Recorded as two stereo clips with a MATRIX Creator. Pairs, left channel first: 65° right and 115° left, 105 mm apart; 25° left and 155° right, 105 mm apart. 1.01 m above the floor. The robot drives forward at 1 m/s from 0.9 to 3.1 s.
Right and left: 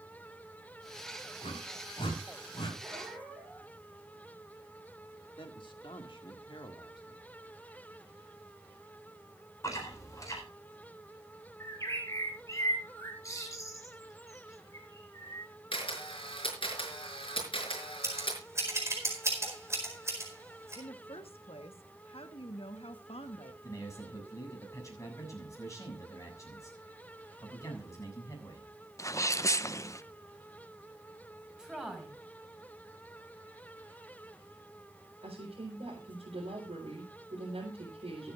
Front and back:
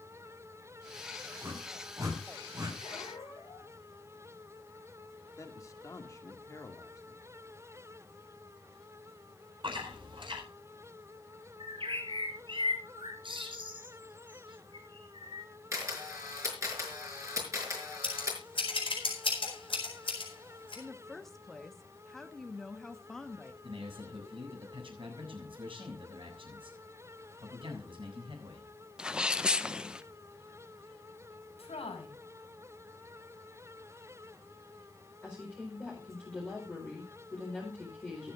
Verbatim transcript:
That astonishment paralyzed me. In the first place, how do you know how fond I am? The mayor said hopefully that the petrified regiments were ashamed of their actions. Propaganda was making headway. Try. As we came back into the library with an empty page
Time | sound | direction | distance
1.4 | a whoosh | 95° right | 5 m
2.8 | a squeak | 30° left | 7.5 m
5.4 | a man speaking | 35° right | 2 m
9.6 | chewing | 125° right | 4 m
11.6 | a bird | 125° right | 5 m
15.7 | a camera shutter | 100° right | 5 m
18.0 | scissors | 50° left | 4.5 m
20.8 | a woman speaking | 65° right | 1.3 m
23.6 | a man speaking | 125° right | 7.5 m
29.0 | a sneeze | 85° right | 0.7 m
31.6 | a woman speaking | 30° left | 5 m
35.2 | a woman speaking | 95° left | 4.5 m